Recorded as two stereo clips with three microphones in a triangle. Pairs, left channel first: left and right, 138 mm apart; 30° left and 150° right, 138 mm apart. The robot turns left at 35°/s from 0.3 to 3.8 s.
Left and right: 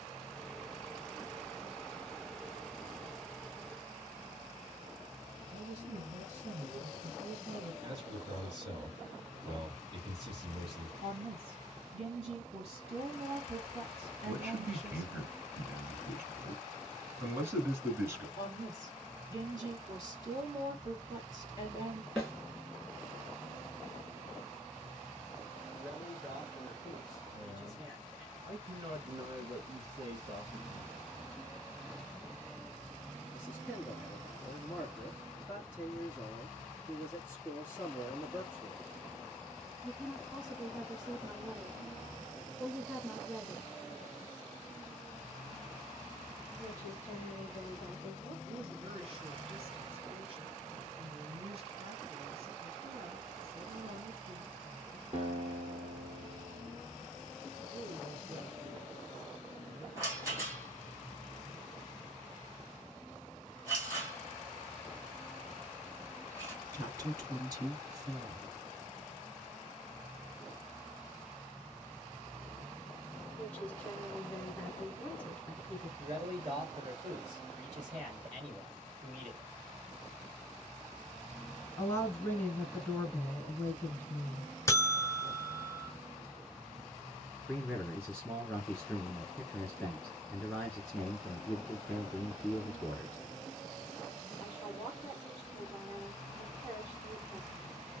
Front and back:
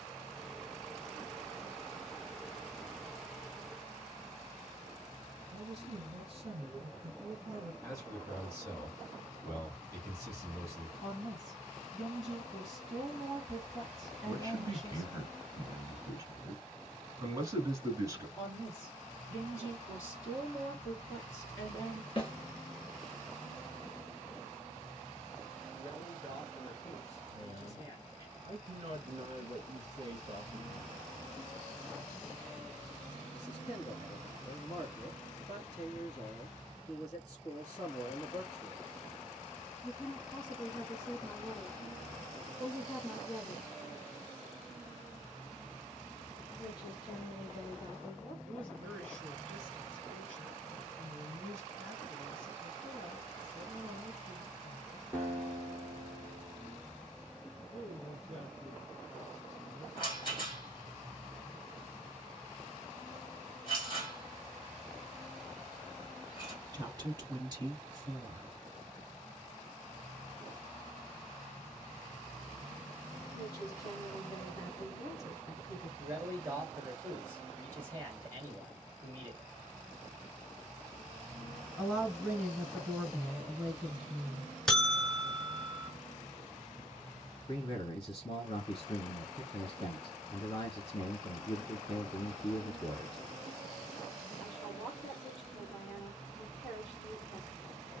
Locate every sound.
5.5 s a man speaking: 120° right, 1.6 m
7.8 s a man speaking: 35° right, 3 m
11.0 s a woman speaking: 50° right, 2.5 m
14.2 s a man speaking: 135° right, 1.1 m
18.4 s a woman speaking: 35° right, 1.9 m
22.2 s a snare drum: 5° left, 1.7 m
25.8 s a man speaking: straight ahead, 1.5 m
27.3 s a man speaking: 125° right, 1.7 m
33.3 s a man speaking: 5° right, 2.5 m
39.8 s a woman speaking: 15° right, 1.7 m
46.6 s a woman speaking: 25° right, 2.5 m
48.5 s a woman speaking: 45° right, 2.5 m
55.1 s a guitar: 80° right, 1.3 m
57.7 s a man speaking: 50° right, 2.5 m
60.0 s a rattle: 25° right, 2.5 m
66.7 s a woman speaking: 125° right, 1.2 m
73.3 s a woman speaking: 30° left, 1.1 m
76.0 s a man speaking: 90° right, 1.6 m
81.8 s a woman speaking: 140° left, 1.2 m
84.7 s a buzzer: 110° left, 0.7 m
87.5 s a man speaking: 10° left, 1.5 m
94.4 s a woman speaking: 35° right, 2 m